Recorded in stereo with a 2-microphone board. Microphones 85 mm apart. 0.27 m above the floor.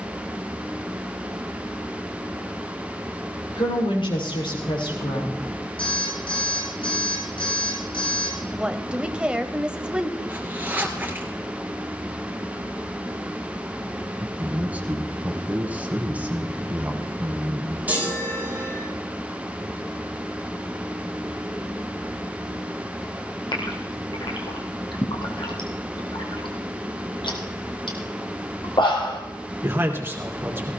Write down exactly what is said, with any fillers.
Colonel Winchester, suppressor ground. What do we care for Missus Win? Next to a full citizen without Behind yourself, Huntsman.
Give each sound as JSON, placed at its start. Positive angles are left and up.
{"t": 3.5, "sound": "a woman speaking", "side_deg": 75, "distance_m": 6.0}
{"t": 5.8, "sound": "an alarm clock", "side_deg": 80, "distance_m": 8.5}
{"t": 8.5, "sound": "a woman speaking", "side_deg": -10, "distance_m": 1.0}
{"t": 10.3, "sound": "a zipper", "side_deg": -20, "distance_m": 2.0}
{"t": 14.2, "sound": "a man speaking", "side_deg": -20, "distance_m": 2.0}
{"t": 17.9, "sound": "a chime", "side_deg": -20, "distance_m": 6.0}
{"t": 23.5, "sound": "a gasp", "side_deg": 70, "distance_m": 2.5}
{"t": 29.6, "sound": "a man speaking", "side_deg": -25, "distance_m": 2.5}